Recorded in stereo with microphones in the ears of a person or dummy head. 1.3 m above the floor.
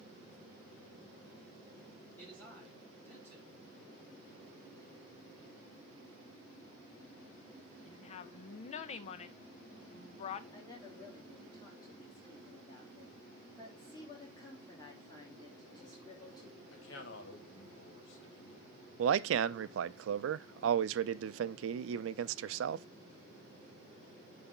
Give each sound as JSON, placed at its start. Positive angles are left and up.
{"t": 2.2, "sound": "a man speaking", "side_deg": 15, "distance_m": 3.0}
{"t": 7.8, "sound": "a woman speaking", "side_deg": 45, "distance_m": 0.7}
{"t": 10.5, "sound": "a woman speaking", "side_deg": 20, "distance_m": 2.5}
{"t": 16.7, "sound": "a man speaking", "side_deg": 80, "distance_m": 2.0}
{"t": 19.0, "sound": "a man speaking", "side_deg": -85, "distance_m": 0.5}